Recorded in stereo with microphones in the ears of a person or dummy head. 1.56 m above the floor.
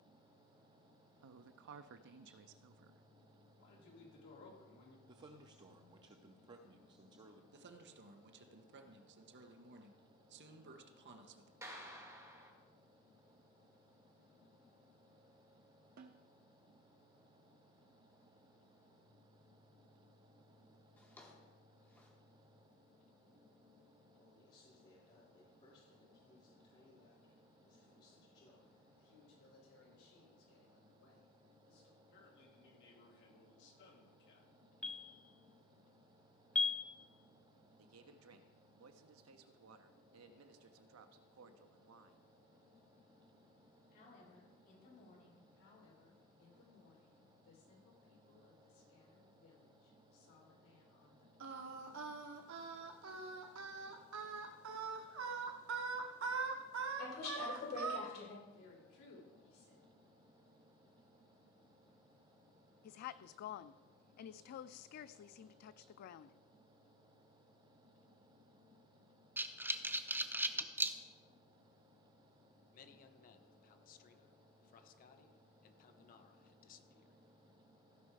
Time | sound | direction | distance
1.2 | a woman speaking | 60° right (ahead or behind) | 0.5 m
3.6 | a man speaking | 65° left (ahead or behind) | 3.5 m
5.1 | a man speaking | 20° right (ahead or behind) | 0.5 m
7.5 | a man speaking | 60° right (ahead or behind) | 1.4 m
11.6 | a clap | 15° right (ahead or behind) | 2.0 m
16.0 | a snare drum | 45° right (ahead or behind) | 0.7 m
21.0 | a drawer | 10° left (ahead or behind) | 2.5 m
24.2 | a man speaking | 35° left (ahead or behind) | 4.5 m
29.0 | a man speaking | 80° left | 6.5 m
32.0 | a man speaking | 65° left (ahead or behind) | 3.5 m
34.8 | a bell | 10° left (ahead or behind) | 0.8 m
37.8 | a man speaking | 75° right (ahead or behind) | 0.9 m
43.9 | a woman speaking | 50° left (ahead or behind) | 5.5 m
45.6 | a woman speaking | 75° left (ahead or behind) | 4.5 m
51.4 | singing | 70° right (ahead or behind) | 1.0 m
57.0 | a woman speaking | 55° left (ahead or behind) | 6.5 m
58.5 | a woman speaking | 75° left (ahead or behind) | 5 m
62.8 | a woman speaking | 55° left (ahead or behind) | 0.6 m
69.4 | breathing | 10° right (ahead or behind) | 0.8 m
72.7 | a man speaking | 45° left (ahead or behind) | 1.1 m